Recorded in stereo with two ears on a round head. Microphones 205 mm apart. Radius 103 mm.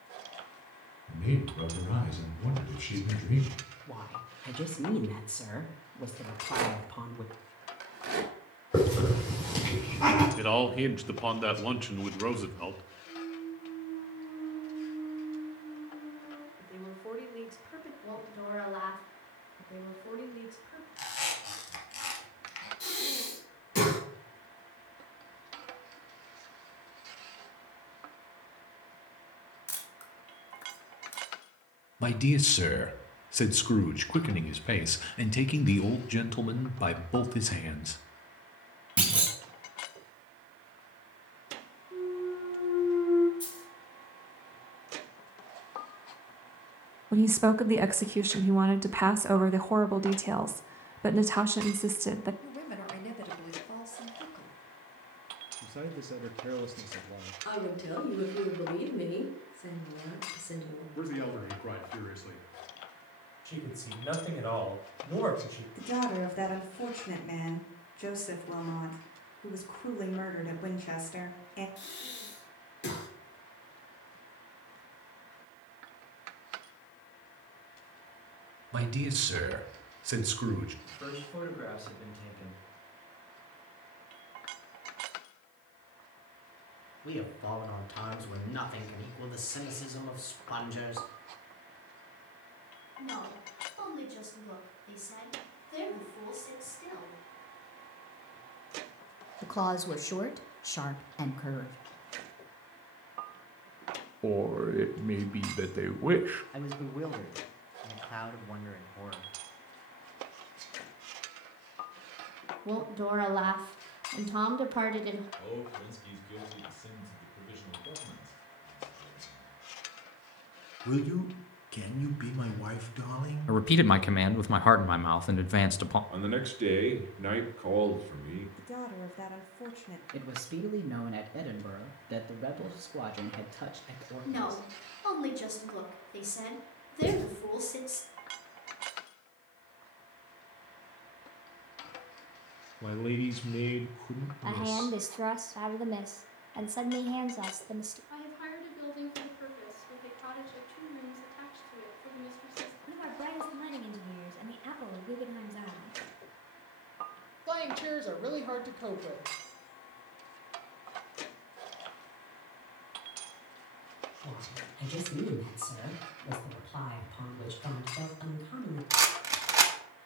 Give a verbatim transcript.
Mabel rubbed her eyes and wondered if she'd been dreaming. Why, I just mean that, sir, was the reply upon which... It all hinged upon that luncheon with Roosevelt. They were forty leagues perfect. Won't Dora laugh? They were forty leagues perfect. My dear sir, said Scrooge, quickening his pace, and taking the old gentleman by both his hands. When he spoke of the execution, he wanted to pass over the horrible details, but Natasha insisted that women are inevitably false and fickle. Beside this utter carelessness of life, I would tell you if you would believe me. Senor, senor. Where's the elder? He cried furiously. She could see nothing at all, nor could she. The daughter of that unfortunate man, Joseph Wilmot, who was cruelly murdered at Winchester, and... My dear sir, said Scrooge. First photographs have been taken. We have fallen on times where nothing can equal the cynicism of spongers. No, only just look, they said. There the fool sits still. The claws were short, sharp, and curved. Or it may be that they wish. I was bewildered in a cloud of wonder and horror. Won't Dora laugh? And Tom departed in... Oh, Kerensky's guilty of sins of the provisional government. Will you, can you be my wife, darling? I repeated my command with my heart in my mouth and advanced upon... On the next day, night called for me. The daughter of that unfortunate... It was speedily known at Edinburgh that the rebel squadron had touched at Orkneys. No, only just look, they said. There the fool sits... My lady's maid couldn't miss. A hand is thrust out of the mist, and suddenly hands us the mistake. I have hired a building for the purpose, with a cottage of two rooms attached to it for the mistress's... One of our brightest lighting engineers, and the apple of Guggenheim's eye. Flying chairs are really hard to cope with. Why, I just mean that, sir, was the reply upon which Gaunt felt uncommonly...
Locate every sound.
1.1 s a man speaking: 35° left (ahead or behind), 3 m
3.9 s a woman speaking: 5° left (ahead or behind), 1.4 m
6.2 s a rattle: 40° right (ahead or behind), 1.5 m
8.7 s a hiss: 20° left (ahead or behind), 4 m
10.4 s a man speaking: centre (ahead or behind), 0.9 m
13.1 s a clunk: 50° left (ahead or behind), 5 m
16.6 s a woman speaking: 5° left (ahead or behind), 2 m
18.0 s a woman speaking: 60° left (ahead or behind), 3.5 m
19.6 s a woman speaking: 50° left (ahead or behind), 3 m
21.0 s a squeak: 70° left (ahead or behind), 1.9 m
22.8 s breathing: 55° left (ahead or behind), 5.5 m
29.7 s a camera shutter: 10° left (ahead or behind), 1.8 m
32.0 s a man speaking: 35° left (ahead or behind), 0.7 m
39.0 s a clunk: 5° right (ahead or behind), 2 m
41.9 s a clunk: 5° right (ahead or behind), 1.6 m
43.4 s a dropped coin: 20° left (ahead or behind), 1.9 m
47.1 s a woman speaking: 10° right (ahead or behind), 0.5 m
52.4 s a woman speaking: 35° left (ahead or behind), 1.7 m
55.6 s a man speaking: 40° right (ahead or behind), 0.8 m
57.5 s a woman speaking: 50° left (ahead or behind), 2.5 m
61.0 s a man speaking: 40° left (ahead or behind), 2 m
63.5 s a man speaking: 15° left (ahead or behind), 4 m
65.8 s a woman speaking: 40° left (ahead or behind), 2.5 m
71.8 s breathing: 50° left (ahead or behind), 1.8 m
78.7 s a man speaking: 55° right (ahead or behind), 1.3 m
80.8 s a man speaking: 10° left (ahead or behind), 5 m
87.0 s a man speaking: 65° left (ahead or behind), 2.5 m
93.0 s a woman speaking: 55° left (ahead or behind), 5.5 m
99.4 s a woman speaking: 15° left (ahead or behind), 0.8 m
104.2 s a man speaking: 10° right (ahead or behind), 0.6 m
106.5 s a man speaking: 5° left (ahead or behind), 1.0 m
112.7 s a woman speaking: 20° right (ahead or behind), 1.3 m
115.4 s a man speaking: 25° left (ahead or behind), 2.5 m
120.8 s a man speaking: 65° left (ahead or behind), 1.5 m
123.5 s a man speaking: 50° left (ahead or behind), 0.5 m
126.1 s a man speaking: 30° right (ahead or behind), 1.4 m
128.6 s a woman speaking: 25° left (ahead or behind), 1.1 m
130.1 s a man speaking: 45° right (ahead or behind), 0.8 m
134.2 s a woman speaking: 45° left (ahead or behind), 2.5 m
137.0 s writing: 70° left (ahead or behind), 2.5 m
142.8 s a man speaking: 25° left (ahead or behind), 0.6 m
144.4 s a woman speaking: 20° right (ahead or behind), 0.9 m
148.1 s a woman speaking: 60° left (ahead or behind), 2.5 m
152.9 s a woman speaking: 25° right (ahead or behind), 1.3 m
157.5 s a woman speaking: 20° right (ahead or behind), 1.5 m
164.2 s a woman speaking: 25° left (ahead or behind), 3.5 m
168.9 s a rattle: 15° right (ahead or behind), 1.1 m